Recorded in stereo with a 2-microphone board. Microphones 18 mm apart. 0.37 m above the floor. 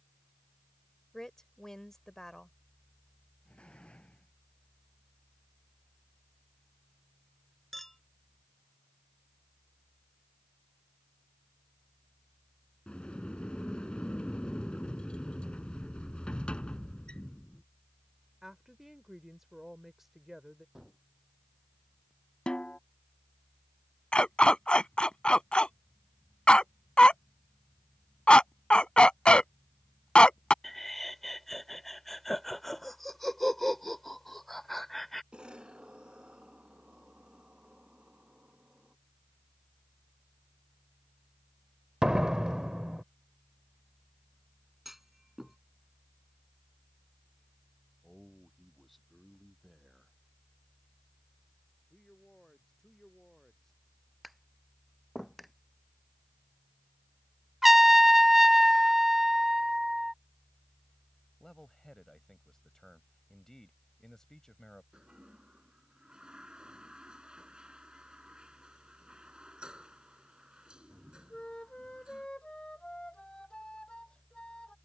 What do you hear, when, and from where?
1.1 s a woman speaking: 30° left (ahead or behind)
3.5 s a door slam: 85° left
7.7 s a clink: 15° left (ahead or behind)
12.9 s a sliding door: 80° left
18.4 s a woman speaking: 15° right (ahead or behind)
20.8 s a gunshot: 15° right (ahead or behind)
22.5 s a snare drum: 65° left (ahead or behind)
24.1 s a dog barking: 80° left
30.6 s laughter: 10° left (ahead or behind)
35.3 s an explosion: 65° right (ahead or behind)
42.0 s a door slam: 40° right (ahead or behind)
44.9 s a clunk: 15° right (ahead or behind)
48.0 s a man speaking: centre (ahead or behind)
51.9 s a man speaking: 25° left (ahead or behind)
54.2 s tapping: 5° left (ahead or behind)
57.6 s a trumpet: 15° right (ahead or behind)
61.4 s a man speaking: 30° left (ahead or behind)
64.9 s a toilet flushing: 55° right (ahead or behind)
71.3 s a flute: 60° left (ahead or behind)